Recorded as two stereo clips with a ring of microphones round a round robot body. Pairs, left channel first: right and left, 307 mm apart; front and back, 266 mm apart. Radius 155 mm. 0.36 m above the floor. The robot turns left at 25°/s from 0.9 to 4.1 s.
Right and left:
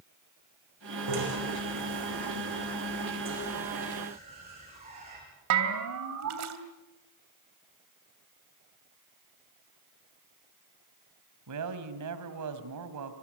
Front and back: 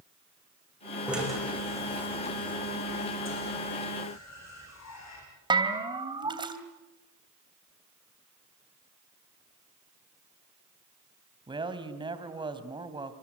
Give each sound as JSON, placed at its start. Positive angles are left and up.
{"t": 1.1, "sound": "a drill", "azimuth_deg": 95, "distance_m": 9.5}
{"t": 5.5, "sound": "a bell", "azimuth_deg": 110, "distance_m": 2.5}
{"t": 11.5, "sound": "a man speaking", "azimuth_deg": 110, "distance_m": 2.5}